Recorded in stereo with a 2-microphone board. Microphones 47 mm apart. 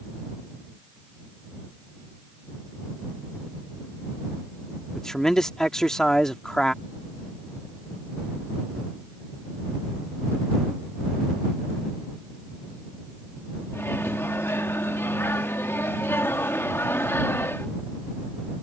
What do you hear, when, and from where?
5.0 s a man speaking: 10° left (ahead or behind)
13.7 s a microwave: 65° left (ahead or behind)